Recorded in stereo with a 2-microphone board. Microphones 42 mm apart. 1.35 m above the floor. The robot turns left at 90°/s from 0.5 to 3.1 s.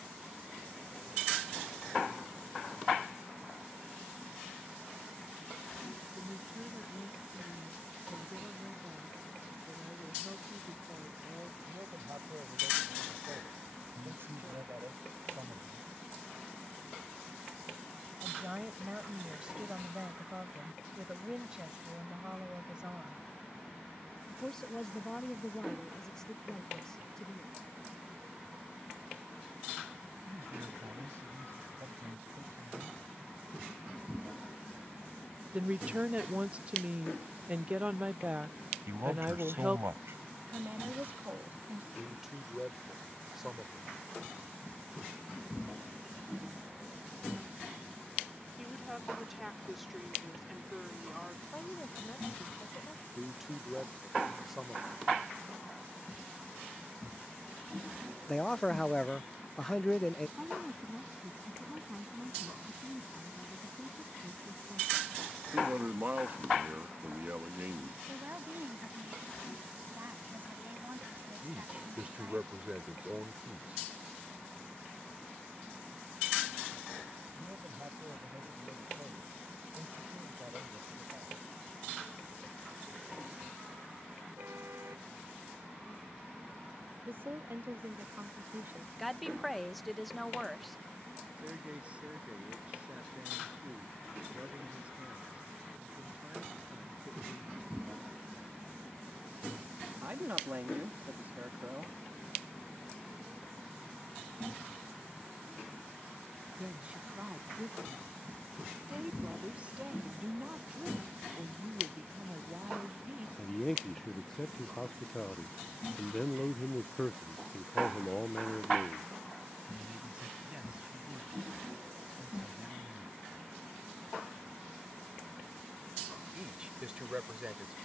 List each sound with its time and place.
6.2 s a woman speaking: 20° right (ahead or behind)
11.7 s a man speaking: 60° right (ahead or behind)
13.9 s a man speaking: 65° right (ahead or behind)
18.2 s a woman speaking: 20° right (ahead or behind)
24.3 s a woman speaking: 15° left (ahead or behind)
30.2 s a man speaking: 80° right
35.5 s a woman speaking: 30° right (ahead or behind)
38.9 s a man speaking: 65° right (ahead or behind)
40.5 s a woman speaking: 50° right (ahead or behind)
41.9 s a man speaking: 5° right (ahead or behind)
48.6 s a woman speaking: 5° right (ahead or behind)
51.5 s a woman speaking: 25° left (ahead or behind)
53.1 s a man speaking: 5° right (ahead or behind)
58.3 s a man speaking: 10° left (ahead or behind)
60.4 s a woman speaking: 5° right (ahead or behind)
65.5 s a man speaking: 40° right (ahead or behind)
68.0 s a woman speaking: 45° right (ahead or behind)
71.4 s a man speaking: 30° right (ahead or behind)
77.4 s a man speaking: 55° right (ahead or behind)
84.4 s a car horn: 70° right (ahead or behind)
87.1 s a woman speaking: 60° right (ahead or behind)
89.0 s a woman speaking: centre (ahead or behind)
91.4 s a man speaking: 30° right (ahead or behind)
100.0 s a man speaking: 45° right (ahead or behind)
106.6 s a woman speaking: 30° right (ahead or behind)
113.4 s a man speaking: 10° left (ahead or behind)
119.7 s a man speaking: 25° right (ahead or behind)
126.3 s a man speaking: 20° right (ahead or behind)